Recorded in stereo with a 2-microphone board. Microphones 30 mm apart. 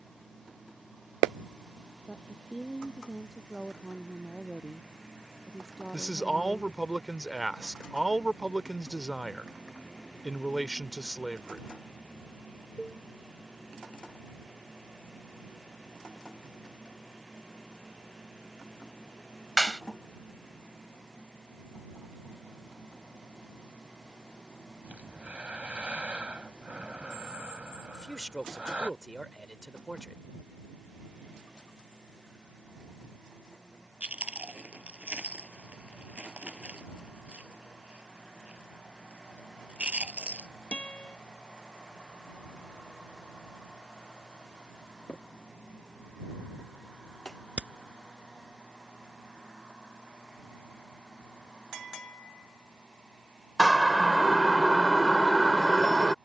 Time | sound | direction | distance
2.1 | a woman speaking | 5° right (ahead or behind) | ?
5.9 | a man speaking | 10° right (ahead or behind) | ?
12.8 | a cowbell | 40° right (ahead or behind) | ?
19.6 | a clap | 20° left (ahead or behind) | ?
24.8 | breathing | 55° right (ahead or behind) | ?
27.9 | a man speaking | 15° left (ahead or behind) | ?
34.0 | chewing | 50° right (ahead or behind) | ?
40.7 | a guitar | 55° left (ahead or behind) | ?
45.1 | a crack | 25° left (ahead or behind) | ?
47.6 | hammering | 40° right (ahead or behind) | ?
53.6 | a siren | 10° right (ahead or behind) | ?